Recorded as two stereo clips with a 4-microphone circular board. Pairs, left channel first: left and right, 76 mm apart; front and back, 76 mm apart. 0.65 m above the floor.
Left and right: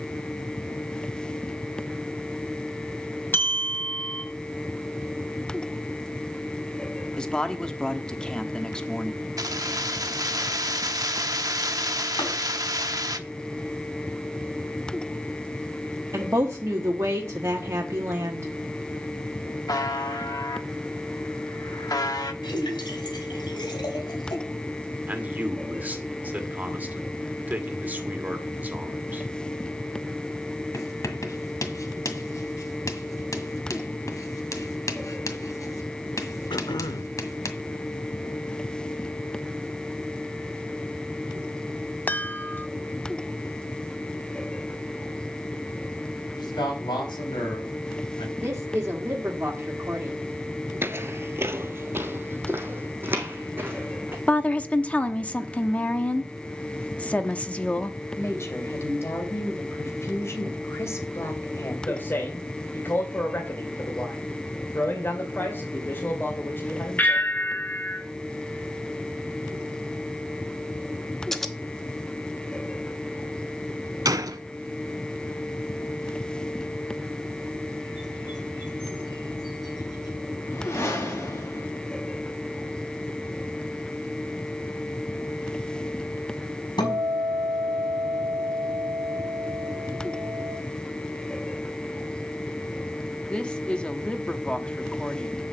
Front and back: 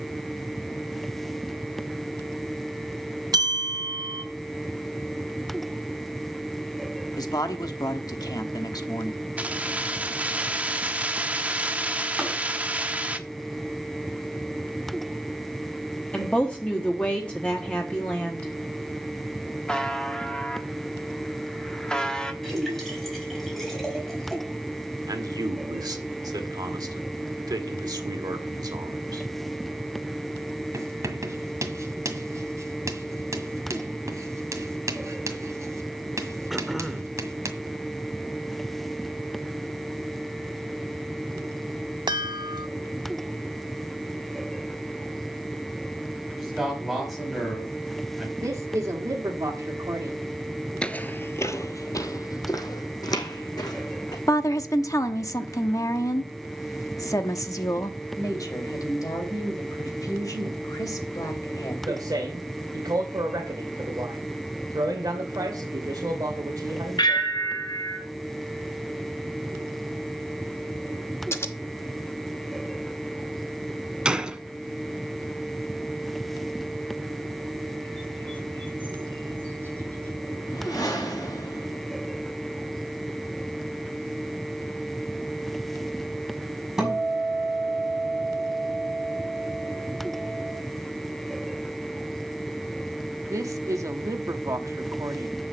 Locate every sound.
3.3 s a bell: 150° left, 2 m
7.2 s a man speaking: 10° left, 1.1 m
9.4 s keys jangling: 110° right, 0.9 m
12.2 s tapping: 100° left, 4.5 m
16.1 s a woman speaking: 65° right, 1.2 m
19.7 s a buzzer: 80° left, 1.1 m
22.4 s a splash: 90° left, 4 m
25.1 s a man speaking: 155° right, 1.7 m
30.7 s writing: 130° left, 1.8 m
36.5 s throat clearing: 90° left, 0.9 m
42.1 s a chime: 155° left, 0.5 m
46.4 s a man speaking: 95° left, 5 m
48.4 s a man speaking: 150° right, 1.7 m
50.8 s footsteps: 65° right, 0.7 m; by 54.2 s 30° right, 3 m
54.3 s a woman speaking: 20° left, 0.9 m
58.2 s a woman speaking: 35° left, 3 m
61.9 s a man speaking: 145° left, 2 m
67.0 s a bell: 20° left, 2.5 m
71.3 s scissors: 5° left, 1.0 m
74.0 s a gunshot: 105° right, 0.8 m
77.2 s a bird: 70° left, 4.5 m
80.5 s a whoosh: 35° left, 6 m
86.8 s a guitar: 95° left, 5.5 m
93.3 s a man speaking: 160° left, 0.9 m